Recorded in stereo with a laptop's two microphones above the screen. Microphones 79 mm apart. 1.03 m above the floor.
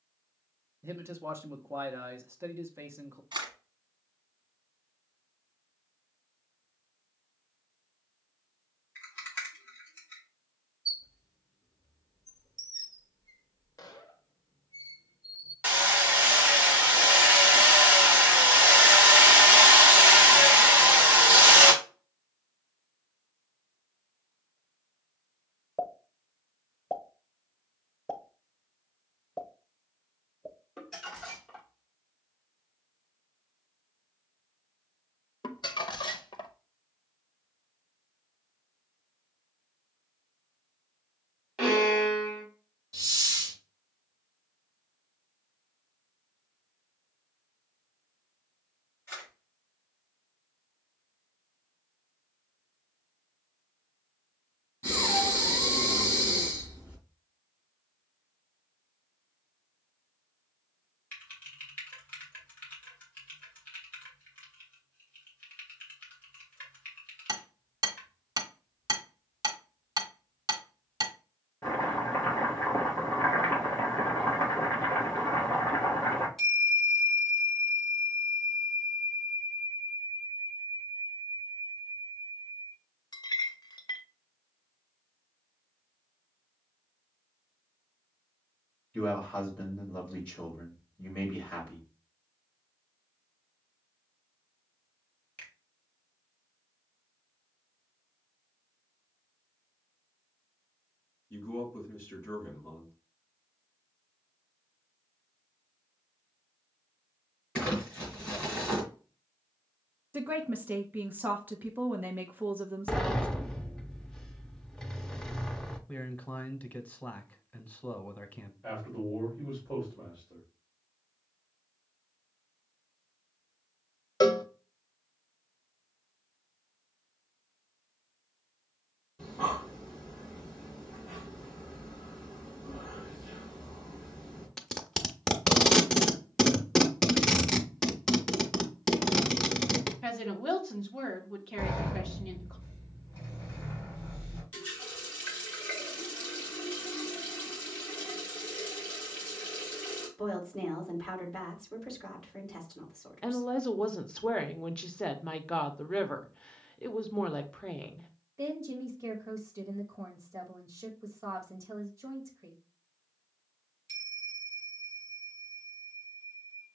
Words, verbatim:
The hypnotist watched him with quiet eyes, studied his face and... Cl You have a husband and lovely children. You may be happy. You go up with Mister Durham, huh? It's a great mistake being soft to people when they make fools of themselves. We are inclined to get slack and slow with our camp. After the war, he was postmaster. President Wilson's word would carry the question into Boiled snails and powdered bats were prescribed for intestinal disorders. And Eliza wasn't swearing when she said, "My God, the river." It was more like praying. Then Jimmy Scarecrow stood in the corn stubble and shook with sobs until his joints creaked.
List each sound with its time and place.
0.8 s a man speaking: 30° right (ahead or behind), 0.7 m
3.3 s a camera shutter: 75° right (ahead or behind), 1.4 m
8.9 s a rattle: 25° left (ahead or behind), 2 m
10.8 s a squeak: 45° left (ahead or behind), 0.6 m
15.6 s hammering: 20° right (ahead or behind), 1.1 m
25.8 s a pop: 10° left (ahead or behind), 1.0 m
30.8 s crumpling: centre (ahead or behind), 2.0 m
35.4 s crumpling: 70° left (ahead or behind), 0.5 m
41.6 s a violin: 5° right (ahead or behind), 2.5 m
42.9 s a hiss: 45° right (ahead or behind), 1.1 m
49.1 s a camera shutter: 25° left (ahead or behind), 3 m
54.8 s breathing: 30° left (ahead or behind), 3.5 m
61.1 s typing on a keyboard: 20° left (ahead or behind), 1.6 m
67.3 s hammering: 55° right (ahead or behind), 1.2 m
71.6 s chopping: 35° left (ahead or behind), 1.8 m
76.4 s a bell: centre (ahead or behind), 1.7 m
83.1 s a clink: 55° left (ahead or behind), 0.5 m
88.9 s a man speaking: 20° left (ahead or behind), 1.8 m
95.4 s a finger snap: 15° left (ahead or behind), 0.9 m
101.3 s a man speaking: 30° left (ahead or behind), 2.5 m
107.5 s crumpling: 10° left (ahead or behind), 2.5 m
110.1 s a woman speaking: 25° right (ahead or behind), 0.6 m
112.9 s a sliding door: 10° left (ahead or behind), 0.6 m
115.9 s a man speaking: 20° left (ahead or behind), 0.9 m
118.6 s a man speaking: 10° left (ahead or behind), 2 m
124.2 s a cowbell: 55° left (ahead or behind), 0.6 m
129.2 s breathing: 5° left (ahead or behind), 1.9 m
134.6 s tape being pulled: 10° left (ahead or behind), 0.7 m
140.0 s a woman speaking: 10° left (ahead or behind), 1.0 m
141.6 s a sliding door: 25° left (ahead or behind), 2.5 m
144.5 s a running tap: 20° left (ahead or behind), 1.4 m
150.2 s a woman speaking: 5° left (ahead or behind), 2.0 m
153.2 s a woman speaking: 15° left (ahead or behind), 0.7 m
158.4 s a woman speaking: 40° right (ahead or behind), 1.3 m
163.9 s a bell: 30° left (ahead or behind), 1.9 m